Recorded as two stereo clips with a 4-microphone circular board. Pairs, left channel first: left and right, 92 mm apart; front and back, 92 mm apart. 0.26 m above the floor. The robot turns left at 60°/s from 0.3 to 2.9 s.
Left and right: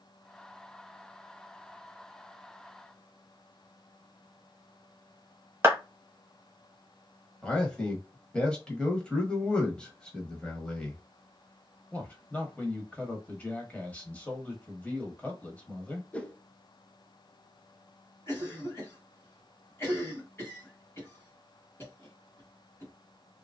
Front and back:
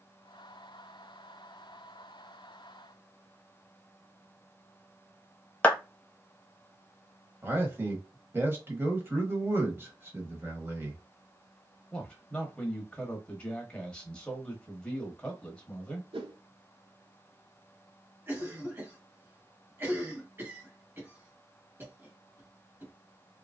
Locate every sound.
5.6 s a clap: 65° right, 0.9 m
7.4 s a man speaking: 155° left, 1.0 m
11.9 s a man speaking: 55° left, 0.9 m
16.1 s a whoosh: 165° left, 0.6 m
18.3 s a cough: 135° left, 1.4 m